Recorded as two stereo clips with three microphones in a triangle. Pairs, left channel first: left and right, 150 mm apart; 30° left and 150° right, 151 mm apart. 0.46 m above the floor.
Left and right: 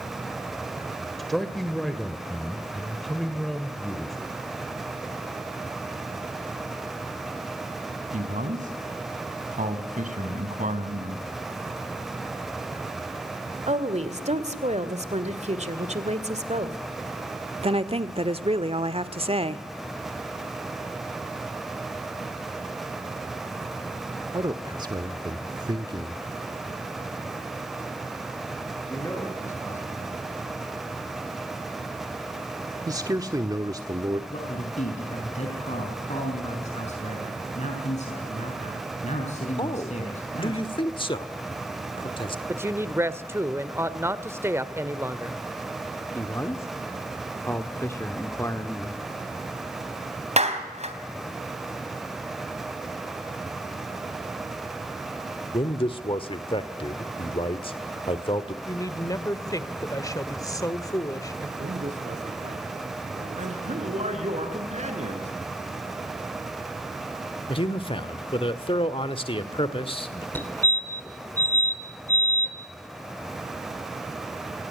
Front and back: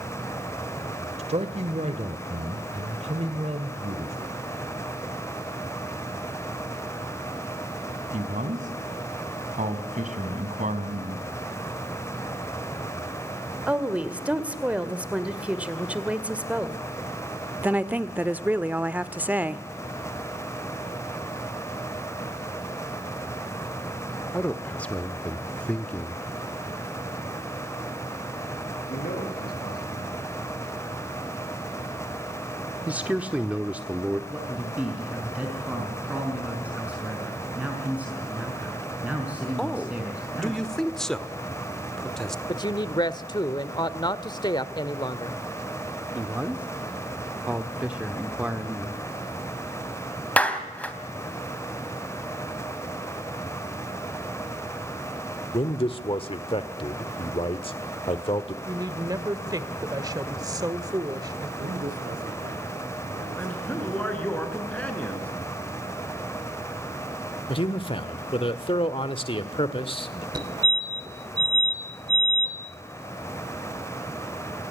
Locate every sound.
1.2 s a man speaking: straight behind, 1.8 m
8.1 s a man speaking: 120° right, 4 m
13.7 s a woman speaking: 70° right, 2.0 m
17.6 s a woman speaking: 75° right, 1.1 m
24.3 s a man speaking: 45° right, 1.0 m
28.9 s a man speaking: 15° left, 8.5 m
32.9 s a man speaking: 80° right, 1.2 m
34.3 s a man speaking: 130° left, 5 m
39.6 s a man speaking: 115° left, 1.4 m
42.5 s a woman speaking: 20° right, 1.3 m
46.1 s a man speaking: 140° left, 1.5 m
50.4 s a clap: 50° right, 3 m
55.5 s a man speaking: 55° left, 1.5 m
58.6 s a woman speaking: 150° left, 1.7 m
61.6 s a man speaking: 130° right, 6 m
63.4 s a man speaking: 50° right, 5.5 m
67.5 s a man speaking: 60° left, 1.6 m
70.3 s a fire alarm: 160° left, 3 m